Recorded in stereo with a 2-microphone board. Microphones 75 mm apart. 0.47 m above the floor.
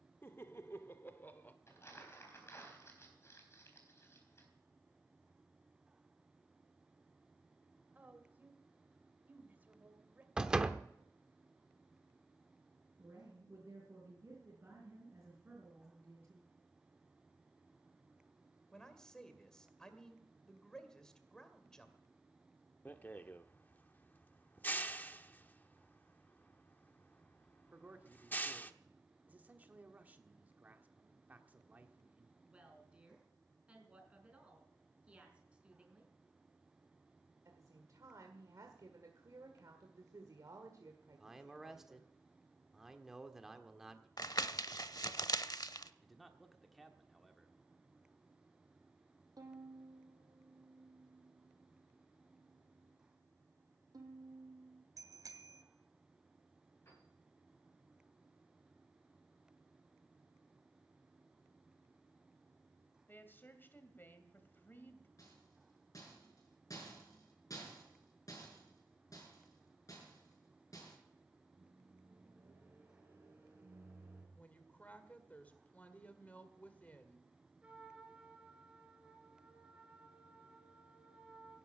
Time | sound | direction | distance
0.2 | laughter | 30° left (ahead or behind) | 0.9 m
1.7 | crumpling | 40° left (ahead or behind) | 4 m
8.0 | a woman speaking | 25° right (ahead or behind) | 2 m
10.4 | a door slam | 10° right (ahead or behind) | 0.9 m
13.0 | a woman speaking | 25° right (ahead or behind) | 5 m
18.7 | a man speaking | 10° left (ahead or behind) | 2 m
22.9 | a rattle | 25° left (ahead or behind) | 0.8 m
27.7 | a man speaking | 25° right (ahead or behind) | 1.3 m
32.4 | a woman speaking | 15° right (ahead or behind) | 4.5 m
37.5 | a woman speaking | 50° right (ahead or behind) | 1.7 m
41.1 | a man speaking | 5° right (ahead or behind) | 1.4 m
44.2 | crumpling | 60° left (ahead or behind) | 0.7 m
46.0 | a man speaking | centre (ahead or behind) | 1.2 m
49.4 | a violin | 60° right (ahead or behind) | 3 m
55.0 | a bicycle bell | 55° right (ahead or behind) | 2 m
56.9 | a piano | 30° left (ahead or behind) | 9 m
63.1 | a woman speaking | 30° left (ahead or behind) | 2 m
65.2 | a rattle | 50° left (ahead or behind) | 5.5 m
71.6 | a microwave | 20° right (ahead or behind) | 5 m
74.3 | a woman speaking | 20° left (ahead or behind) | 2.0 m
77.6 | a trumpet | 15° right (ahead or behind) | 3 m